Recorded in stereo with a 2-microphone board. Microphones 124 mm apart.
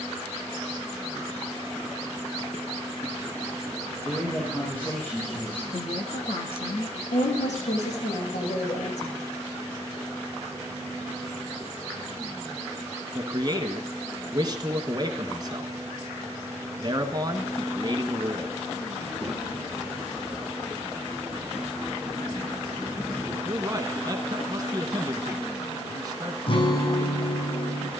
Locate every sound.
4.0 s a man speaking: 15° left (ahead or behind), 5.5 m
5.7 s a woman speaking: 55° left (ahead or behind), 1.8 m
7.1 s a woman speaking: 80° left, 7.5 m
13.2 s a man speaking: 35° right (ahead or behind), 1.3 m
19.0 s a child speaking: 5° right (ahead or behind), 3 m
23.4 s a man speaking: 30° right (ahead or behind), 1.2 m
26.5 s a guitar: 50° left (ahead or behind), 3.5 m